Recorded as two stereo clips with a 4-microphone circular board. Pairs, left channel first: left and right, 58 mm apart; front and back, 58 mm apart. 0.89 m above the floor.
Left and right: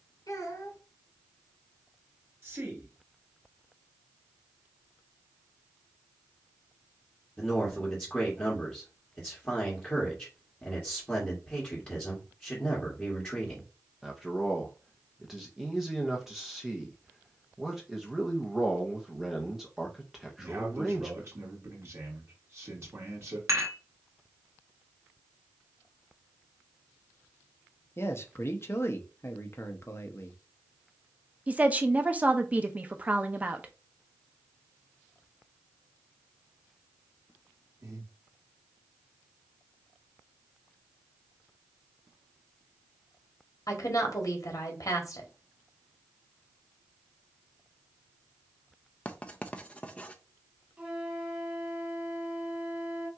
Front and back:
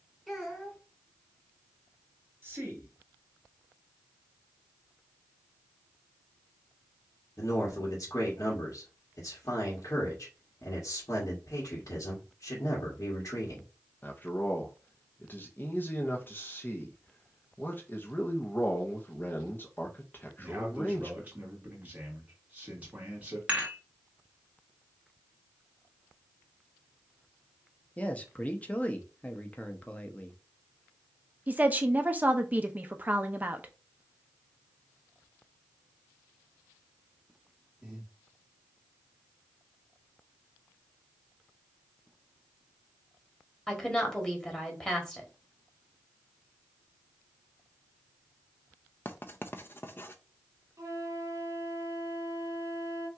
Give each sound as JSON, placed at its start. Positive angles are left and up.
{"t": 0.3, "sound": "a child speaking", "azimuth_deg": 80, "distance_m": 2.0}
{"t": 2.4, "sound": "a man speaking", "azimuth_deg": -135, "distance_m": 2.0}
{"t": 7.4, "sound": "a man speaking", "azimuth_deg": 25, "distance_m": 1.5}
{"t": 14.0, "sound": "a man speaking", "azimuth_deg": -5, "distance_m": 0.8}
{"t": 20.4, "sound": "a man speaking", "azimuth_deg": -120, "distance_m": 2.0}
{"t": 23.5, "sound": "dishes clattering", "azimuth_deg": -115, "distance_m": 1.4}
{"t": 28.0, "sound": "a man speaking", "azimuth_deg": 60, "distance_m": 0.9}
{"t": 31.5, "sound": "a woman speaking", "azimuth_deg": -140, "distance_m": 0.6}
{"t": 37.8, "sound": "breathing", "azimuth_deg": -110, "distance_m": 1.9}
{"t": 43.7, "sound": "a woman speaking", "azimuth_deg": 75, "distance_m": 1.6}
{"t": 49.0, "sound": "writing", "azimuth_deg": 30, "distance_m": 0.6}
{"t": 50.8, "sound": "a flute", "azimuth_deg": -155, "distance_m": 1.4}